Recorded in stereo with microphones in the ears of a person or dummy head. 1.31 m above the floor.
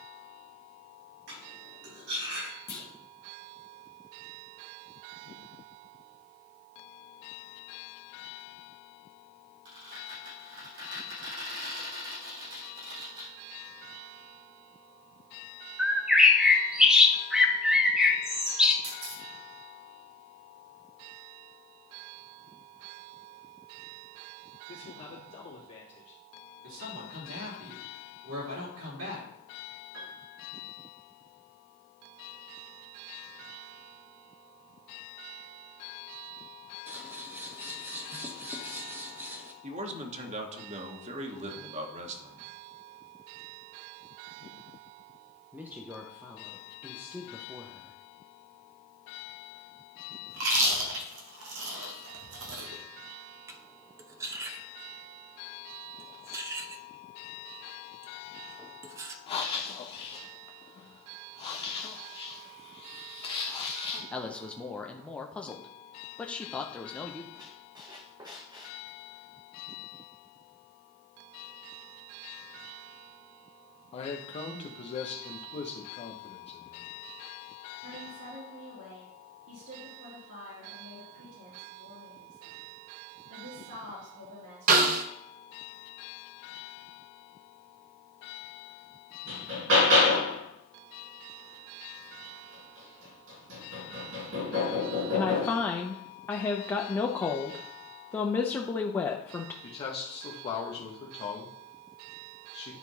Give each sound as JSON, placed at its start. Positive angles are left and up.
{"t": 1.3, "sound": "cutlery clinking", "side_deg": -75, "distance_m": 4.5}
{"t": 2.7, "sound": "a clunk", "side_deg": 15, "distance_m": 1.3}
{"t": 9.7, "sound": "a squeak", "side_deg": -55, "distance_m": 3.5}
{"t": 15.8, "sound": "a bird", "side_deg": 5, "distance_m": 1.4}
{"t": 18.8, "sound": "a camera shutter", "side_deg": -75, "distance_m": 3.5}
{"t": 24.7, "sound": "a man speaking", "side_deg": 25, "distance_m": 2.5}
{"t": 26.6, "sound": "a man speaking", "side_deg": -75, "distance_m": 4.0}
{"t": 29.9, "sound": "a piano", "side_deg": -80, "distance_m": 3.5}
{"t": 36.9, "sound": "scissors", "side_deg": -5, "distance_m": 1.1}
{"t": 39.6, "sound": "a man speaking", "side_deg": -30, "distance_m": 1.4}
{"t": 45.5, "sound": "a woman speaking", "side_deg": -15, "distance_m": 0.8}
{"t": 50.3, "sound": "chewing", "side_deg": -75, "distance_m": 1.7}
{"t": 53.5, "sound": "cutlery clinking", "side_deg": -10, "distance_m": 0.7}
{"t": 59.3, "sound": "breathing", "side_deg": 15, "distance_m": 0.7}
{"t": 64.1, "sound": "a man speaking", "side_deg": 0, "distance_m": 0.7}
{"t": 67.3, "sound": "a squeak", "side_deg": -15, "distance_m": 0.6}
{"t": 73.9, "sound": "a man speaking", "side_deg": 25, "distance_m": 1.1}
{"t": 77.8, "sound": "a woman speaking", "side_deg": -70, "distance_m": 3.0}
{"t": 84.7, "sound": "a snare drum", "side_deg": -45, "distance_m": 1.1}
{"t": 89.3, "sound": "hammering", "side_deg": -75, "distance_m": 4.5}
{"t": 95.1, "sound": "a woman speaking", "side_deg": 20, "distance_m": 0.8}
{"t": 99.6, "sound": "a man speaking", "side_deg": 20, "distance_m": 1.4}